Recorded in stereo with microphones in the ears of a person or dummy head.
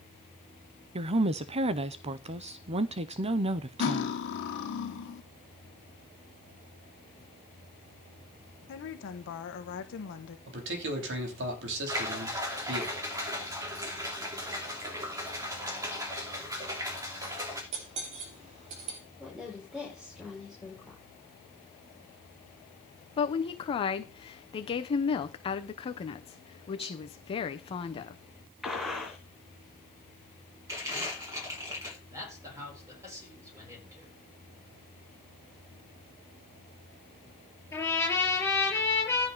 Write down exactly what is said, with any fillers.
Your home is a paradise, Porthos. One takes no note of time. Henry Dunbar arrived in London. A particular train of thought persisted in fear. What note is this? Johnny's going to cry. But when he cried, they gave him milk out of the coconuts, which he was very fond of. That's the house the Hussies went into.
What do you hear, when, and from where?
0.9 s a woman speaking: 30° right (ahead or behind), 0.7 m
3.8 s cutlery clinking: 60° left (ahead or behind), 1.9 m
8.7 s a woman speaking: 65° left (ahead or behind), 1.7 m
10.5 s a man speaking: 70° right (ahead or behind), 3 m
11.9 s a splash: 20° right (ahead or behind), 2.5 m
17.7 s cutlery clinking: 35° right (ahead or behind), 2.5 m
19.2 s a woman speaking: 5° right (ahead or behind), 4.5 m
23.2 s a woman speaking: 30° left (ahead or behind), 1.0 m
28.6 s a gunshot: centre (ahead or behind), 2.5 m
30.7 s crumpling: 20° right (ahead or behind), 6.5 m
32.1 s a man speaking: 20° right (ahead or behind), 8 m
37.7 s a trumpet: 10° left (ahead or behind), 6.5 m